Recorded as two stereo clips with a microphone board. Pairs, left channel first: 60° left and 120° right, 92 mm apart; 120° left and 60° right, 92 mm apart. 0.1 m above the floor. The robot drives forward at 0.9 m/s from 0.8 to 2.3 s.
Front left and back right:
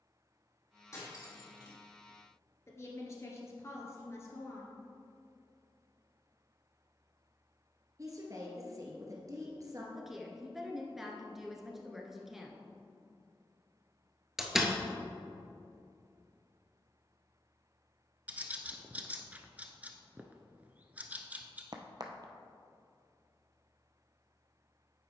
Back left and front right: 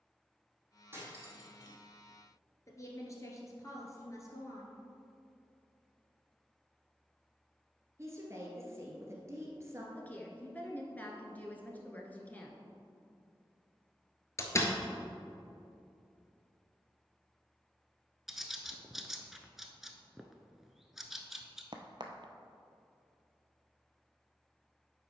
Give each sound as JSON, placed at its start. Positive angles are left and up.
{"t": 0.9, "sound": "cutlery clinking", "azimuth_deg": 5, "distance_m": 2.5}
{"t": 2.7, "sound": "a woman speaking", "azimuth_deg": 95, "distance_m": 1.6}
{"t": 8.0, "sound": "a woman speaking", "azimuth_deg": -100, "distance_m": 1.8}
{"t": 9.9, "sound": "a woman speaking", "azimuth_deg": 160, "distance_m": 1.1}
{"t": 14.4, "sound": "a door slam", "azimuth_deg": 155, "distance_m": 1.0}
{"t": 18.3, "sound": "a bird", "azimuth_deg": -140, "distance_m": 0.7}
{"t": 21.7, "sound": "a crack", "azimuth_deg": -85, "distance_m": 0.7}